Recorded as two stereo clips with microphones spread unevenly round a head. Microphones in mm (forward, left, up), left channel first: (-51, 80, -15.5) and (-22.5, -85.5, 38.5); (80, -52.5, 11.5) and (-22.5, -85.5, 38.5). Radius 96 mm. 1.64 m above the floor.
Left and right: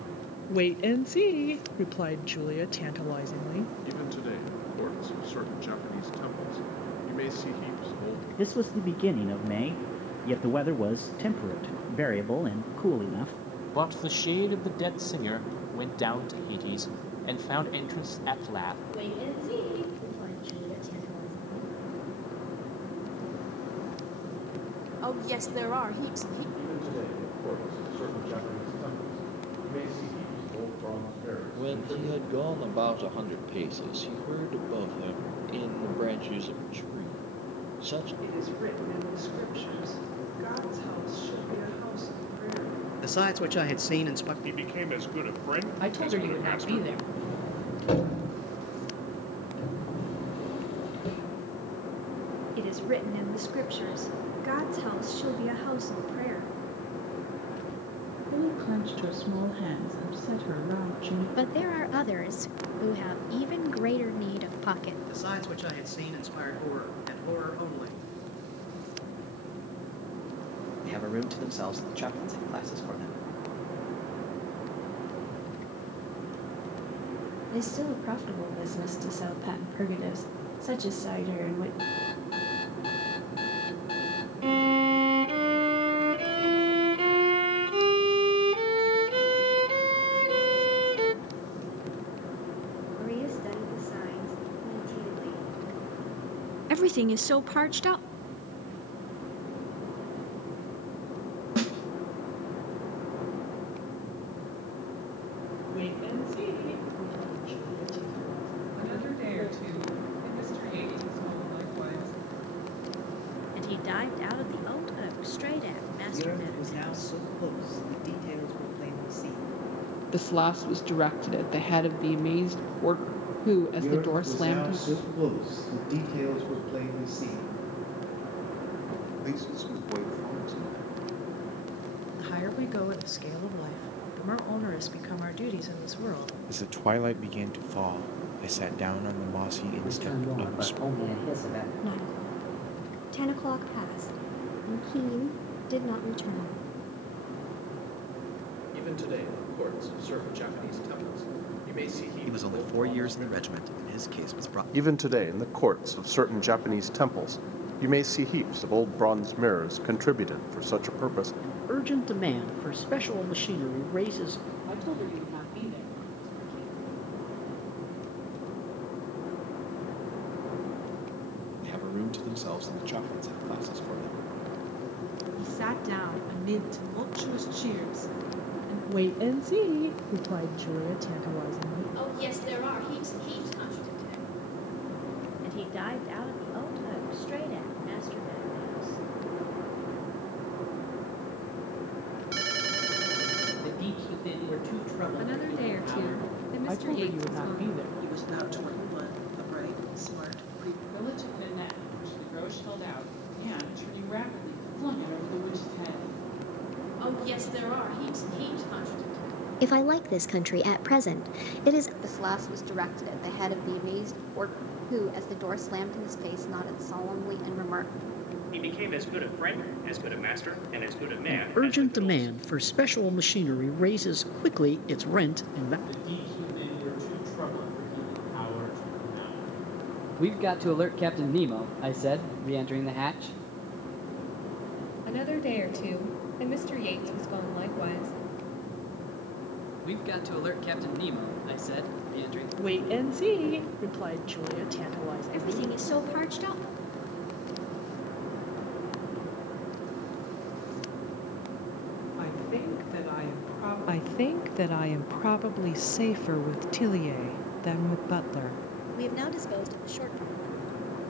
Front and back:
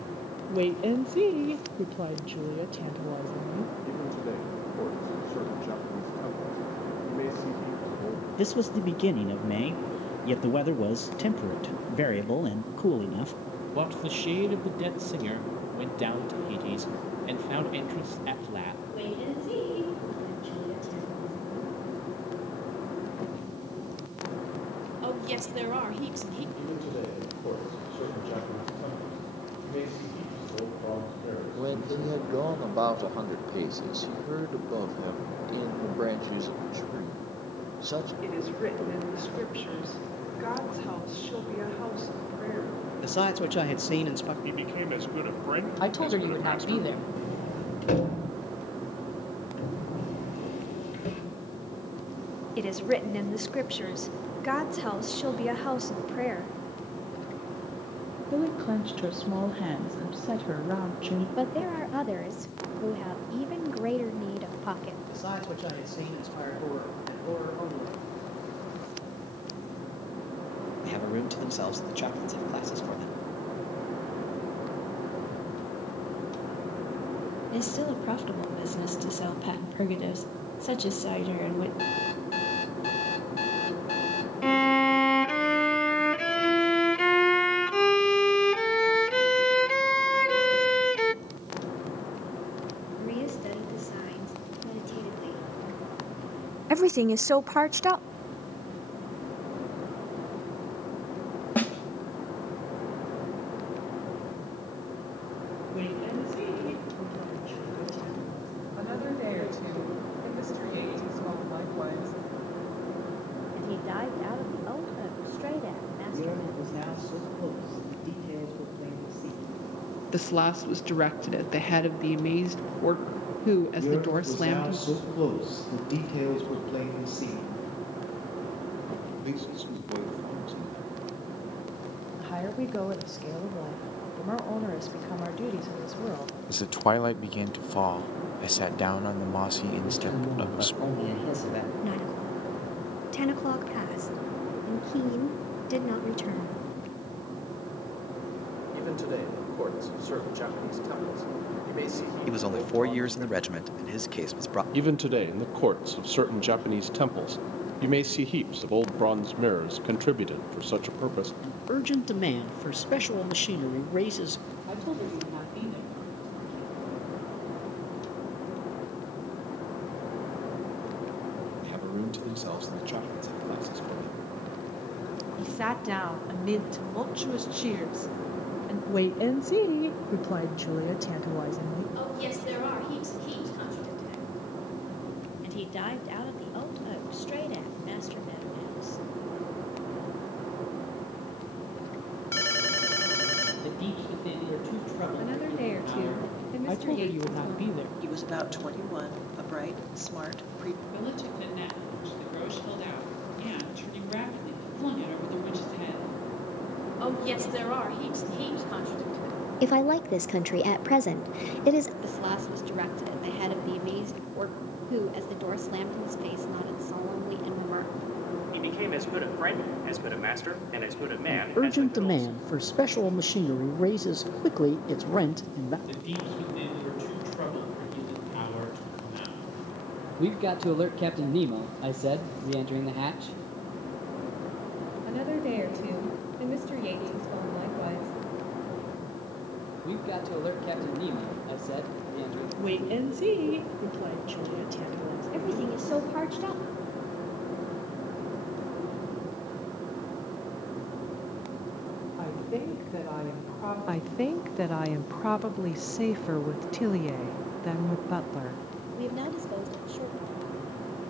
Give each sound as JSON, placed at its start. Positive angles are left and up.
{"t": 0.5, "sound": "a woman speaking", "azimuth_deg": 135, "distance_m": 0.6}
{"t": 3.8, "sound": "a man speaking", "azimuth_deg": 95, "distance_m": 2.5}
{"t": 8.4, "sound": "a man speaking", "azimuth_deg": 20, "distance_m": 0.7}
{"t": 13.7, "sound": "a man speaking", "azimuth_deg": 170, "distance_m": 1.4}
{"t": 18.9, "sound": "a woman speaking", "azimuth_deg": 30, "distance_m": 7.5}
{"t": 25.0, "sound": "a woman speaking", "azimuth_deg": -150, "distance_m": 1.6}
{"t": 26.6, "sound": "a man speaking", "azimuth_deg": 5, "distance_m": 5.5}
{"t": 31.5, "sound": "a man speaking", "azimuth_deg": -115, "distance_m": 1.4}
{"t": 38.2, "sound": "a woman speaking", "azimuth_deg": -60, "distance_m": 6.5}
{"t": 43.0, "sound": "a man speaking", "azimuth_deg": 60, "distance_m": 0.9}
{"t": 44.4, "sound": "a man speaking", "azimuth_deg": -130, "distance_m": 1.8}
{"t": 45.8, "sound": "a woman speaking", "azimuth_deg": -35, "distance_m": 2.5}
{"t": 47.2, "sound": "a sliding door", "azimuth_deg": 30, "distance_m": 3.0}
{"t": 52.6, "sound": "a woman speaking", "azimuth_deg": -70, "distance_m": 3.0}
{"t": 58.3, "sound": "a woman speaking", "azimuth_deg": -80, "distance_m": 2.0}
{"t": 61.4, "sound": "a woman speaking", "azimuth_deg": 110, "distance_m": 0.6}
{"t": 65.1, "sound": "a man speaking", "azimuth_deg": 80, "distance_m": 3.5}
{"t": 70.8, "sound": "a man speaking", "azimuth_deg": 5, "distance_m": 2.0}
{"t": 77.5, "sound": "a woman speaking", "azimuth_deg": -10, "distance_m": 2.5}
{"t": 81.8, "sound": "an alarm clock", "azimuth_deg": 30, "distance_m": 1.1}
{"t": 84.4, "sound": "a violin", "azimuth_deg": -75, "distance_m": 0.5}
{"t": 93.0, "sound": "a woman speaking", "azimuth_deg": 15, "distance_m": 3.5}
{"t": 96.7, "sound": "a woman speaking", "azimuth_deg": -95, "distance_m": 0.5}
{"t": 101.5, "sound": "a snare drum", "azimuth_deg": -55, "distance_m": 2.5}
{"t": 105.7, "sound": "a woman speaking", "azimuth_deg": 40, "distance_m": 9.0}
{"t": 108.8, "sound": "a woman speaking", "azimuth_deg": -105, "distance_m": 9.0}
{"t": 113.5, "sound": "a woman speaking", "azimuth_deg": 120, "distance_m": 1.3}
{"t": 116.1, "sound": "a man speaking", "azimuth_deg": 130, "distance_m": 3.5}
{"t": 120.1, "sound": "a woman speaking", "azimuth_deg": 35, "distance_m": 1.1}
{"t": 123.8, "sound": "a man speaking", "azimuth_deg": -15, "distance_m": 3.5}
{"t": 129.2, "sound": "a man speaking", "azimuth_deg": -145, "distance_m": 2.5}
{"t": 132.2, "sound": "a woman speaking", "azimuth_deg": 110, "distance_m": 2.0}
{"t": 136.5, "sound": "a man speaking", "azimuth_deg": -20, "distance_m": 0.5}
{"t": 139.8, "sound": "a man speaking", "azimuth_deg": 20, "distance_m": 4.0}
{"t": 141.8, "sound": "a woman speaking", "azimuth_deg": 30, "distance_m": 1.3}
{"t": 148.7, "sound": "a man speaking", "azimuth_deg": -105, "distance_m": 5.5}
{"t": 152.3, "sound": "a man speaking", "azimuth_deg": -65, "distance_m": 0.7}
{"t": 154.7, "sound": "a man speaking", "azimuth_deg": -145, "distance_m": 1.0}
{"t": 161.4, "sound": "a man speaking", "azimuth_deg": 15, "distance_m": 0.9}
{"t": 164.7, "sound": "a woman speaking", "azimuth_deg": -125, "distance_m": 4.0}
{"t": 171.6, "sound": "a man speaking", "azimuth_deg": -135, "distance_m": 2.5}
{"t": 175.4, "sound": "a woman speaking", "azimuth_deg": -85, "distance_m": 3.0}
{"t": 178.9, "sound": "a woman speaking", "azimuth_deg": -45, "distance_m": 0.7}
{"t": 181.9, "sound": "a woman speaking", "azimuth_deg": 45, "distance_m": 6.0}
{"t": 185.4, "sound": "a woman speaking", "azimuth_deg": 5, "distance_m": 2.5}
{"t": 192.3, "sound": "a ringtone", "azimuth_deg": -50, "distance_m": 2.5}
{"t": 193.6, "sound": "a man speaking", "azimuth_deg": 55, "distance_m": 3.5}
{"t": 195.2, "sound": "a woman speaking", "azimuth_deg": 65, "distance_m": 1.7}
{"t": 196.7, "sound": "a woman speaking", "azimuth_deg": 0, "distance_m": 1.0}
{"t": 198.0, "sound": "a woman speaking", "azimuth_deg": -75, "distance_m": 4.0}
{"t": 200.9, "sound": "a woman speaking", "azimuth_deg": 25, "distance_m": 4.5}
{"t": 207.0, "sound": "a woman speaking", "azimuth_deg": -60, "distance_m": 9.0}
{"t": 209.6, "sound": "a woman speaking", "azimuth_deg": 55, "distance_m": 0.5}
{"t": 212.0, "sound": "a woman speaking", "azimuth_deg": -145, "distance_m": 1.9}
{"t": 218.5, "sound": "a man speaking", "azimuth_deg": -105, "distance_m": 4.0}
{"t": 221.3, "sound": "a man speaking", "azimuth_deg": 90, "distance_m": 0.6}
{"t": 225.9, "sound": "a man speaking", "azimuth_deg": 30, "distance_m": 7.5}
{"t": 230.2, "sound": "a man speaking", "azimuth_deg": -150, "distance_m": 1.1}
{"t": 235.1, "sound": "a woman speaking", "azimuth_deg": 145, "distance_m": 3.5}
{"t": 239.8, "sound": "a man speaking", "azimuth_deg": 85, "distance_m": 2.0}
{"t": 242.6, "sound": "a woman speaking", "azimuth_deg": -165, "distance_m": 2.5}
{"t": 245.3, "sound": "a woman speaking", "azimuth_deg": 115, "distance_m": 3.5}
{"t": 252.2, "sound": "a woman speaking", "azimuth_deg": 95, "distance_m": 5.5}
{"t": 253.9, "sound": "a woman speaking", "azimuth_deg": 130, "distance_m": 0.5}
{"t": 259.0, "sound": "a woman speaking", "azimuth_deg": 140, "distance_m": 1.1}